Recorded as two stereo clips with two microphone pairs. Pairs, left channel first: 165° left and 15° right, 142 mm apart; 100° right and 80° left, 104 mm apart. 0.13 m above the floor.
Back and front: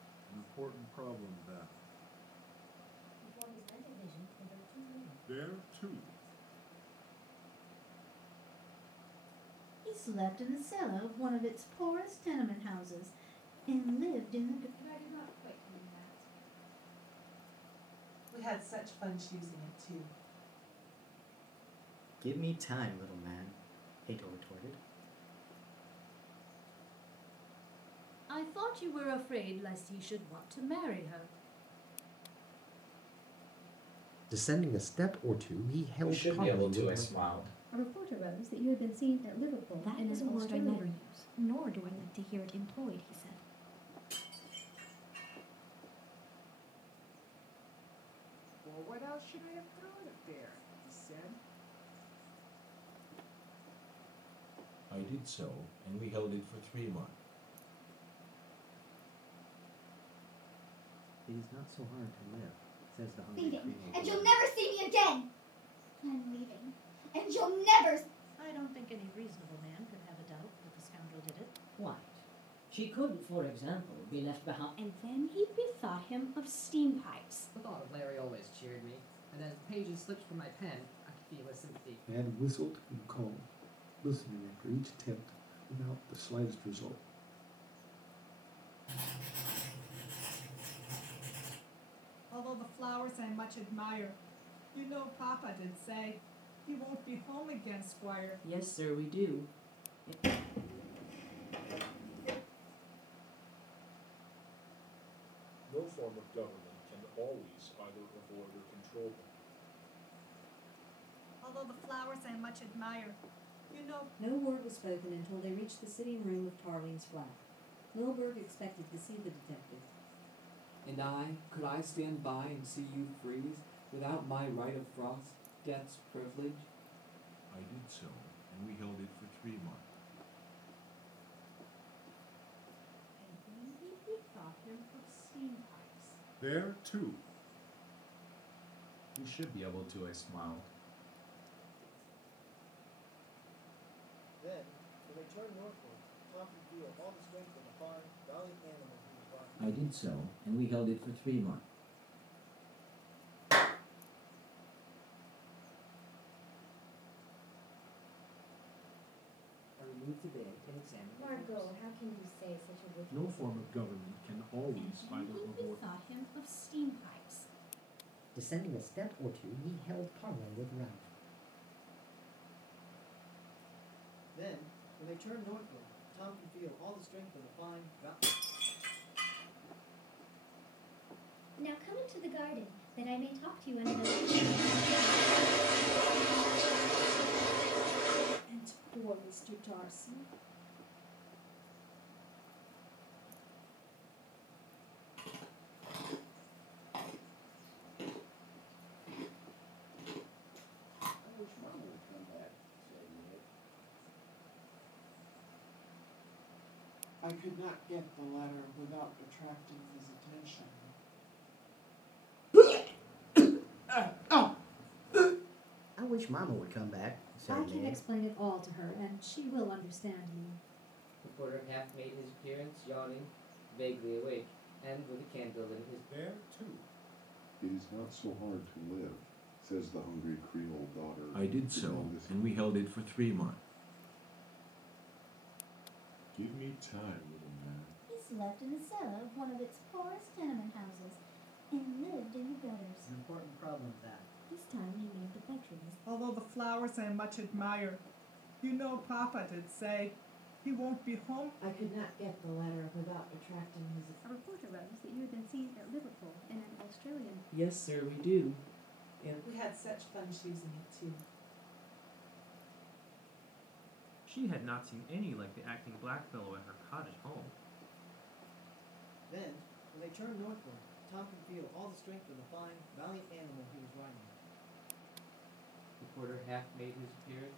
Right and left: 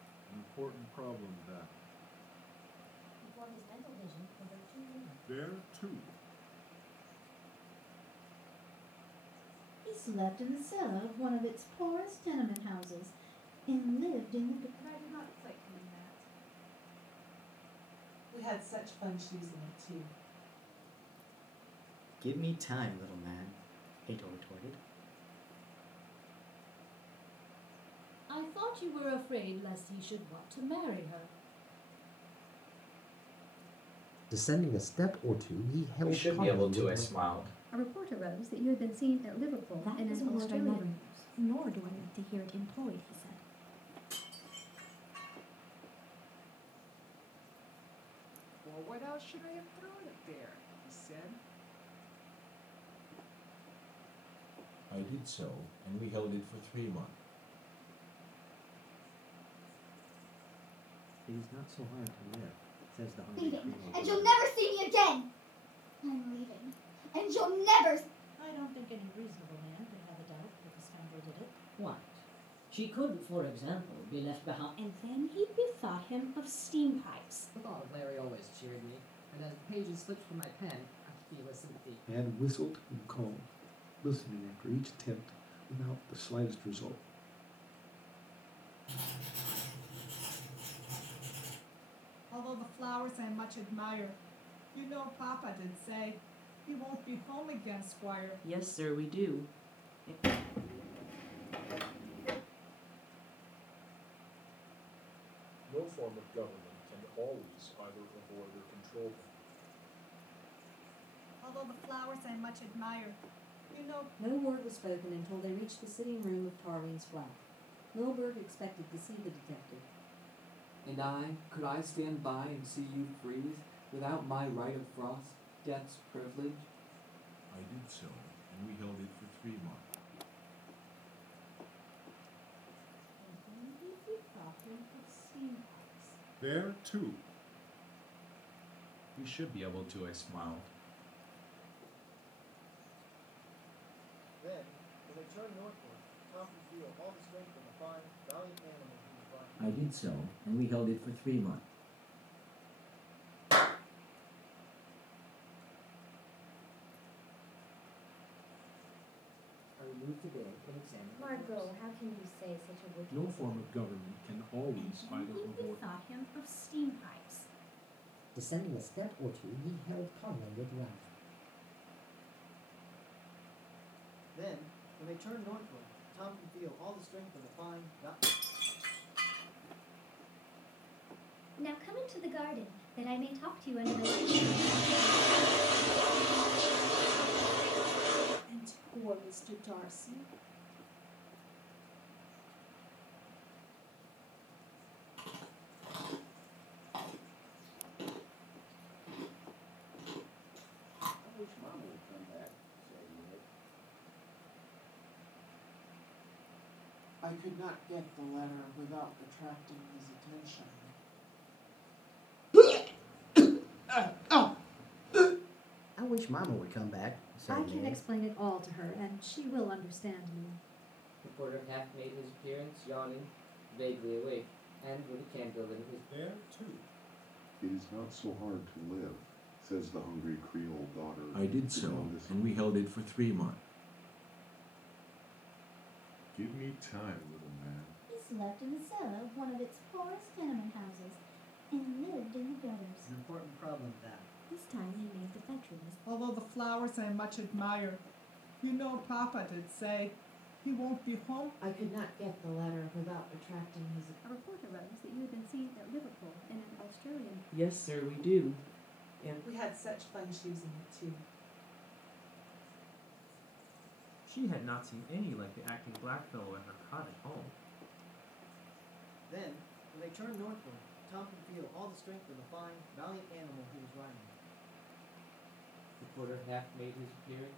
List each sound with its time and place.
0.3 s a man speaking: 40° left, 1.1 m
3.2 s a woman speaking: 165° left, 6 m
5.3 s a man speaking: 35° left, 1.4 m
9.8 s a woman speaking: 70° left, 2.5 m
14.8 s a woman speaking: 160° left, 5 m
18.3 s a woman speaking: 75° left, 5 m
22.2 s a man speaking: 45° left, 1.4 m
28.3 s a woman speaking: 75° left, 2.0 m
34.3 s a man speaking: 110° right, 1.2 m
36.0 s a man speaking: 155° left, 5.5 m
37.7 s a woman speaking: 170° left, 1.8 m
39.8 s a woman speaking: 70° left, 1.7 m
44.1 s dishes clattering: 145° left, 6 m
48.6 s a woman speaking: straight behind, 1.5 m
54.9 s a man speaking: 45° left, 2 m
61.3 s a man speaking: 35° left, 1.1 m
63.4 s a shout: 135° left, 6 m
68.4 s a woman speaking: 75° left, 2 m
71.8 s a man speaking: 115° left, 3 m
74.8 s a woman speaking: 80° left, 2.5 m
77.5 s a man speaking: 95° left, 1.4 m
82.1 s a man speaking: 25° right, 1.6 m
88.9 s writing: 60° left, 3.5 m
92.3 s a woman speaking: 115° left, 2.5 m
98.4 s a woman speaking: 155° left, 1.4 m
100.2 s a sliding door: 175° right, 1.0 m
105.7 s a man speaking: 125° left, 6.5 m
111.4 s a woman speaking: 80° left, 1.6 m
114.2 s a woman speaking: 135° left, 4.5 m
120.8 s a man speaking: 130° left, 4 m
127.5 s a man speaking: 110° left, 1.6 m
133.2 s a woman speaking: 75° left, 2.5 m
136.4 s a man speaking: 110° left, 1.5 m
139.2 s a man speaking: 155° left, 1.6 m
144.4 s a man speaking: 125° left, 6.5 m
149.6 s a man speaking: 25° left, 2.5 m
153.5 s a clap: 50° left, 2.5 m
159.8 s a man speaking: 125° left, 3.5 m
161.2 s a woman speaking: 170° left, 3.5 m
163.1 s a man speaking: 40° left, 1.4 m
164.8 s a woman speaking: 170° right, 2.5 m
168.3 s a man speaking: 65° left, 2.5 m
174.3 s a man speaking: 155° left, 3 m
178.2 s dishes clattering: 135° left, 2.5 m
181.6 s a woman speaking: 175° left, 3 m
183.8 s a toilet flushing: 95° left, 5 m
188.5 s a woman speaking: 150° left, 3.5 m
195.2 s chewing: 115° left, 3.5 m
201.2 s a man speaking: 150° left, 5.5 m
207.2 s a woman speaking: 130° left, 6.5 m
212.5 s a shout: 165° right, 1.1 m
216.0 s a man speaking: 70° right, 1.5 m
217.5 s a woman speaking: 175° right, 1.6 m
221.2 s a man speaking: 125° left, 3.5 m
226.1 s a man speaking: 60° left, 3 m
227.6 s a man speaking: 145° left, 5.5 m
231.3 s a man speaking: 50° left, 1.4 m
236.3 s a man speaking: 170° right, 3 m
238.1 s a woman speaking: 110° left, 4 m
243.0 s a man speaking: 165° left, 1.9 m
244.5 s a woman speaking: 5° right, 2 m
246.1 s a woman speaking: 75° right, 1.5 m
251.6 s a woman speaking: 170° left, 3 m
254.2 s a woman speaking: 130° right, 1.2 m
257.5 s a woman speaking: 175° right, 3.5 m
259.4 s a woman speaking: 160° left, 4 m
264.3 s a man speaking: 95° right, 1.8 m
269.3 s a man speaking: 145° left, 3 m
276.0 s a man speaking: 70° left, 2.5 m